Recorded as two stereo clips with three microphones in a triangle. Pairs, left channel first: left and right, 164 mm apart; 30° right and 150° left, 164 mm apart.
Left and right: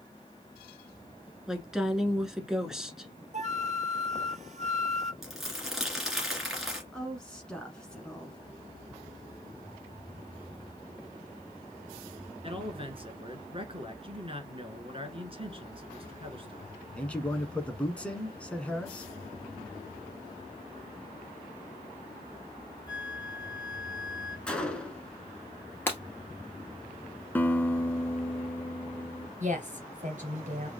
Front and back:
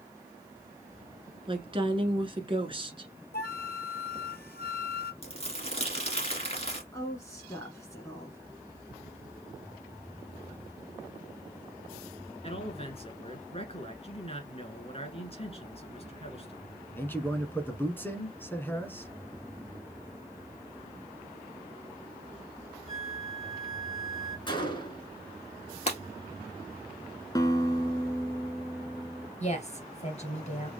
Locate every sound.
1.5 s a woman speaking: 175° right, 1.3 m
3.3 s a flute: 45° right, 0.6 m
5.2 s crumpling: 5° right, 2 m
6.9 s a woman speaking: 10° left, 1.3 m
12.4 s a man speaking: 55° right, 1.6 m
17.0 s a man speaking: 20° left, 1.2 m
22.9 s a flute: 120° right, 1.5 m
24.5 s a gunshot: 10° left, 1.4 m
25.9 s breaking glass: 15° left, 1.9 m
27.4 s a guitar: 15° left, 0.5 m
29.4 s a woman speaking: 65° right, 2.5 m